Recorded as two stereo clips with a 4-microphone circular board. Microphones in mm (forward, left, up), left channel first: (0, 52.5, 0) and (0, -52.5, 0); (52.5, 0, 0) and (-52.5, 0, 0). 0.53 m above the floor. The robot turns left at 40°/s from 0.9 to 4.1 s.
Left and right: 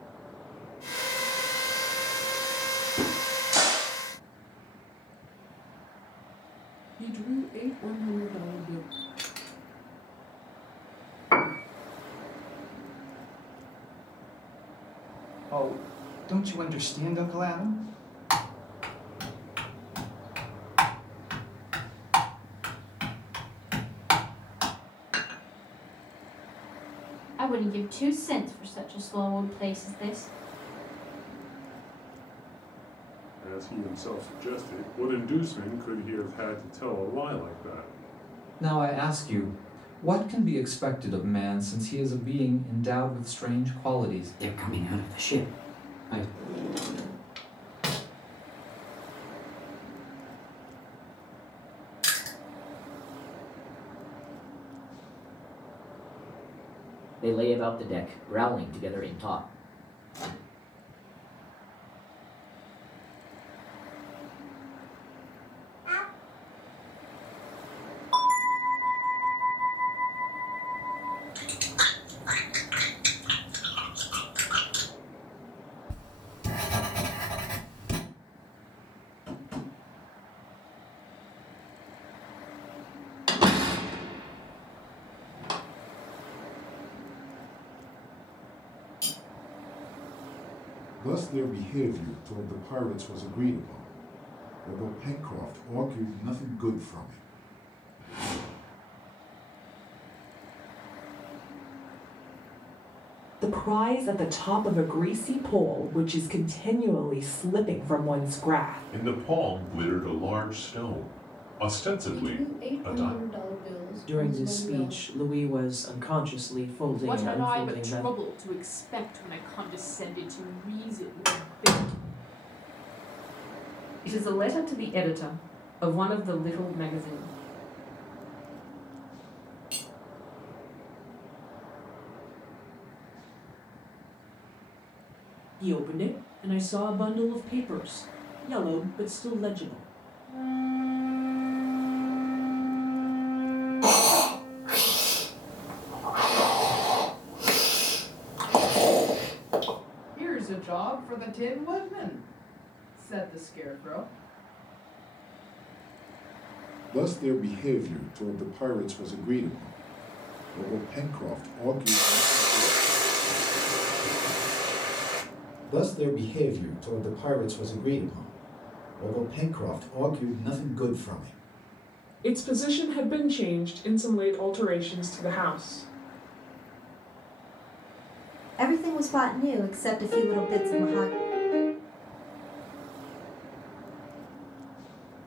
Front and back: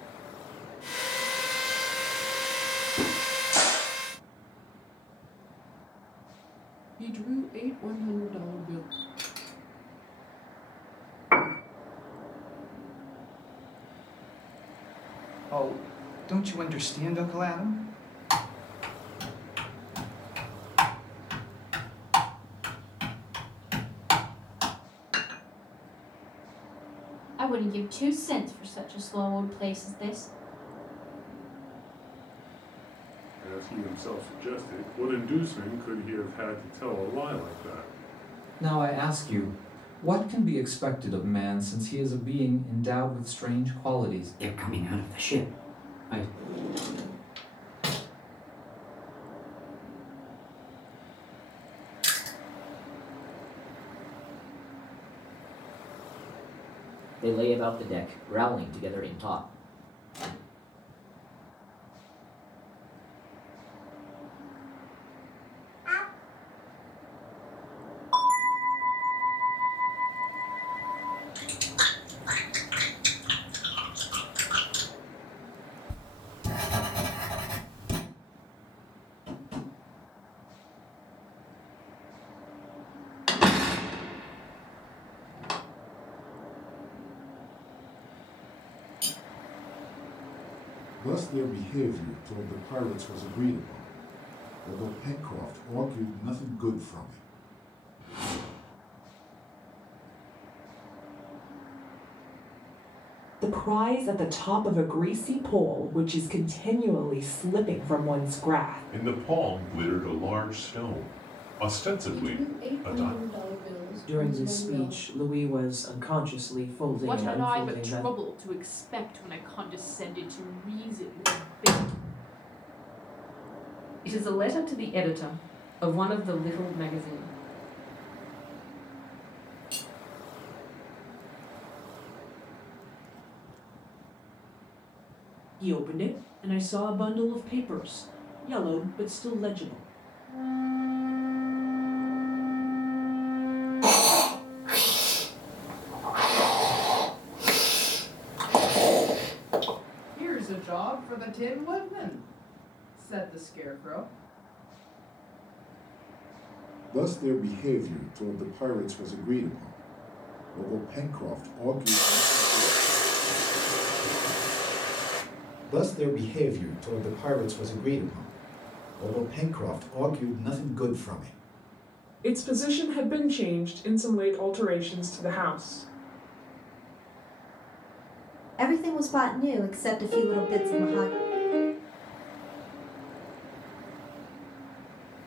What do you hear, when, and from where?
3.0 s a crack: 25° right, 0.8 m; by 4.0 s 65° right, 0.8 m
7.0 s a woman speaking: 115° left, 0.7 m
8.9 s a camera shutter: 170° left, 1.0 m
11.3 s a piano: 125° left, 0.7 m
15.5 s a man speaking: 95° right, 0.8 m
18.3 s typing on a keyboard: 165° right, 1.3 m
25.1 s dishes clattering: 155° right, 1.2 m
27.4 s a woman speaking: 160° left, 1.9 m
33.4 s a man speaking: 125° left, 0.7 m
38.6 s a man speaking: 175° right, 1.4 m
44.4 s a man speaking: 115° left, 1.0 m
46.4 s a drawer: straight behind, 0.9 m
52.0 s chewing: 155° left, 1.3 m
57.2 s a man speaking: 165° left, 1.1 m
60.1 s a microwave: 90° left, 0.6 m
65.8 s a child speaking: 90° left, 1.3 m
68.1 s a bell: 130° right, 1.2 m
71.3 s chewing: 160° right, 1.7 m
75.9 s writing: 170° left, 2 m
79.3 s tapping: 170° left, 1.8 m
83.3 s a door slam: 95° right, 0.9 m
89.0 s cutlery clinking: 150° left, 1.2 m
91.0 s a man speaking: 25° right, 1.3 m
98.0 s a whoosh: 165° left, 1.7 m
103.4 s a woman speaking: straight behind, 1.6 m
108.9 s a man speaking: 145° left, 1.6 m
112.1 s a woman speaking: 175° left, 1.9 m
114.0 s a woman speaking: straight behind, 0.8 m
117.0 s a woman speaking: 120° left, 0.7 m
121.2 s a door slam: 175° right, 1.2 m
124.0 s a woman speaking: 50° left, 0.7 m
129.7 s cutlery clinking: 165° right, 0.7 m
135.6 s a woman speaking: 115° right, 0.7 m
140.3 s a flute: 155° right, 1.9 m
143.8 s breathing: 135° right, 1.4 m
150.2 s a woman speaking: 155° left, 1.8 m
156.9 s a man speaking: 170° right, 0.7 m
161.9 s a hiss: 45° right, 0.6 m
165.7 s a man speaking: 90° left, 1.2 m
172.2 s a woman speaking: 120° left, 1.1 m
178.6 s a woman speaking: 45° left, 0.9 m
180.1 s a piano: 160° left, 1.6 m